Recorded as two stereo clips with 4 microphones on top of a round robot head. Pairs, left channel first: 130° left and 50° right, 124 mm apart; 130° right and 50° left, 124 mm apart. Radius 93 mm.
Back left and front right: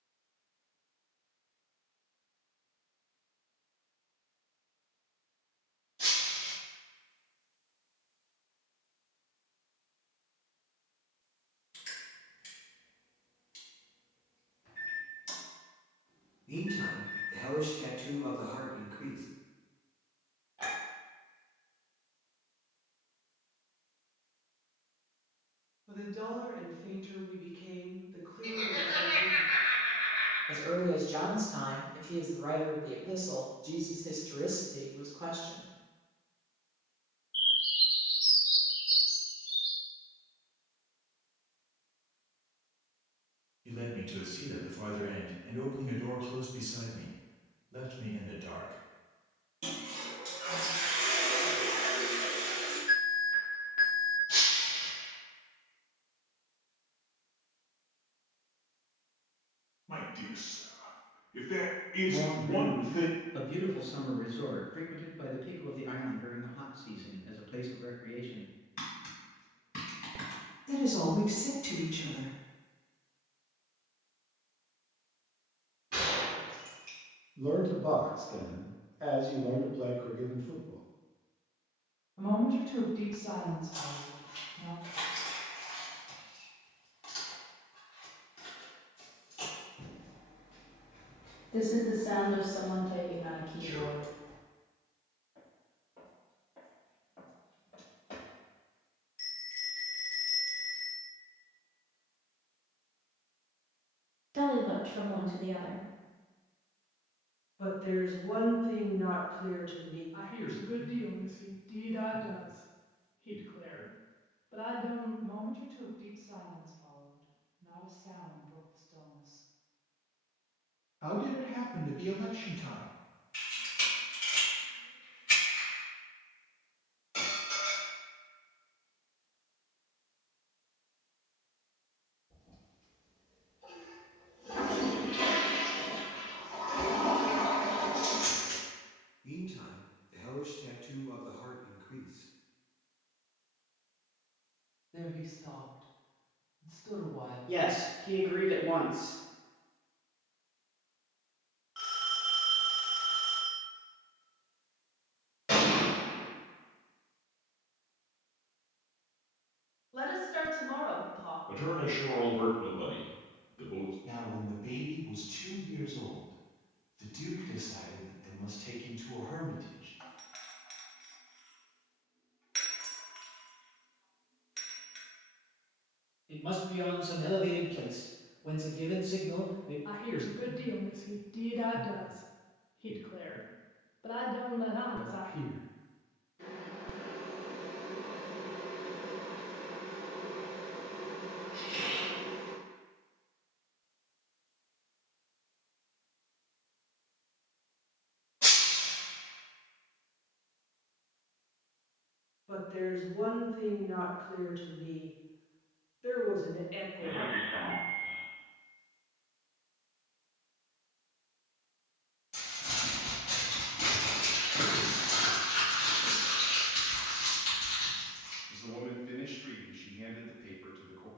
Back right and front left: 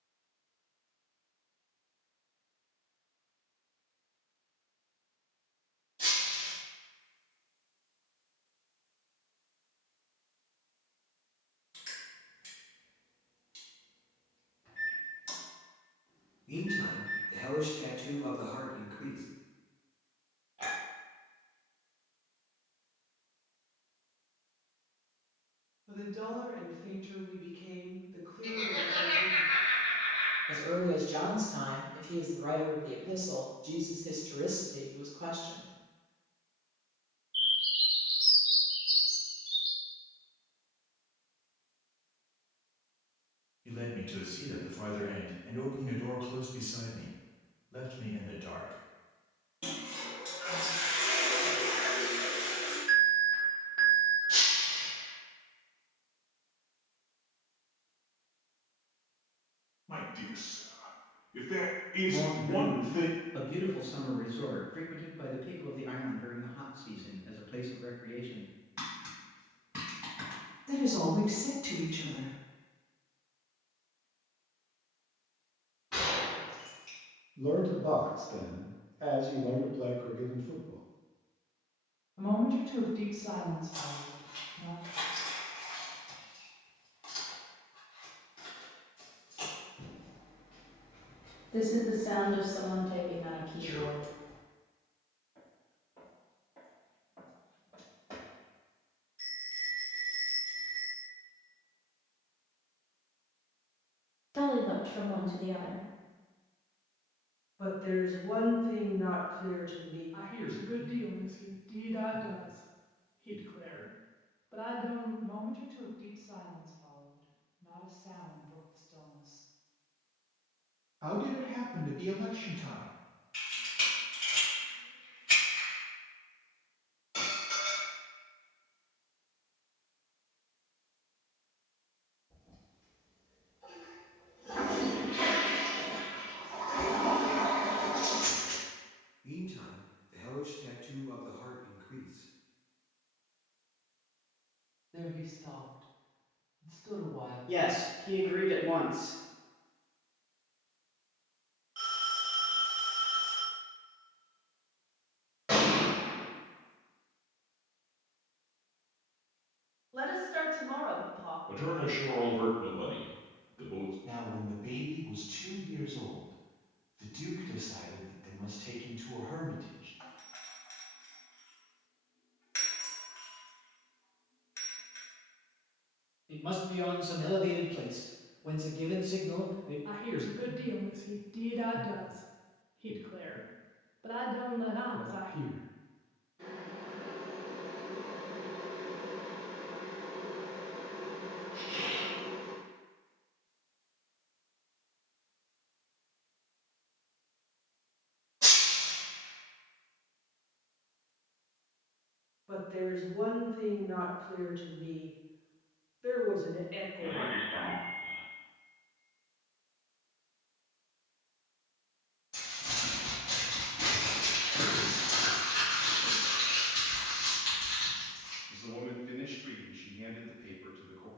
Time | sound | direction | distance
6.0 | breaking glass | 5° left | 0.9 m
11.7 | crushing | 120° left | 1.5 m
14.6 | a microwave | 150° left | 1.0 m
16.5 | a man speaking | 175° right | 1.4 m
20.6 | a clink | 10° left | 1.0 m
25.9 | a woman speaking | 20° left | 1.2 m
28.4 | laughter | 170° right | 1.1 m
30.5 | a woman speaking | 20° left | 0.9 m
37.3 | a bird | 125° left | 1.6 m
43.6 | a man speaking | 55° right | 1.0 m
49.6 | a toilet flushing | 30° right | 0.6 m
52.9 | an alarm | 110° left | 0.8 m
54.3 | breaking glass | 90° left | 1.0 m
59.9 | a man speaking | 175° left | 1.2 m
62.1 | a man speaking | 155° left | 0.8 m
68.8 | tapping | 125° left | 1.5 m
70.7 | a woman speaking | 120° left | 1.6 m
75.9 | a gunshot | 45° right | 1.0 m
77.4 | a man speaking | 15° left | 1.0 m
82.2 | a woman speaking | 170° right | 1.1 m
83.7 | knocking | straight behind | 0.9 m
89.8 | typing on a keyboard | 175° left | 0.6 m
93.6 | whispering | 80° right | 0.7 m
95.3 | footsteps | 80° right | 1.3 m
99.2 | a bell | 110° left | 1.5 m
104.3 | a woman speaking | 65° right | 1.0 m
107.6 | a woman speaking | 165° left | 1.3 m
110.1 | a woman speaking | 150° left | 1.0 m
115.2 | a woman speaking | 55° right | 1.0 m
121.0 | a man speaking | 100° left | 1.0 m
123.3 | a camera shutter | 135° left | 1.4 m
127.1 | dishes clattering | straight behind | 1.4 m
132.3 | a toilet flushing | 155° left | 1.3 m
137.9 | a dropped coin | 150° left | 1.1 m
139.2 | a man speaking | 160° left | 0.8 m
144.9 | a woman speaking | 125° left | 1.1 m
147.5 | a man speaking | 175° right | 1.2 m
151.8 | a phone ringing | 45° left | 0.5 m
155.5 | an explosion | 130° left | 1.3 m
159.9 | a woman speaking | 120° left | 1.3 m
161.5 | a man speaking | 120° left | 0.9 m
164.0 | a man speaking | 125° left | 1.1 m
170.0 | a doorbell | 140° right | 0.6 m
176.3 | a man speaking | 170° left | 1.2 m
179.8 | a woman speaking | 85° left | 0.5 m
186.4 | boiling | 110° left | 1.4 m
191.5 | a squeak | 135° left | 1.2 m
198.4 | breaking glass | 75° left | 0.8 m
202.5 | a woman speaking | 125° left | 1.0 m
207.0 | a man speaking | 80° right | 0.9 m
212.3 | crumpling | 170° left | 0.6 m
218.5 | a man speaking | 40° left | 1.0 m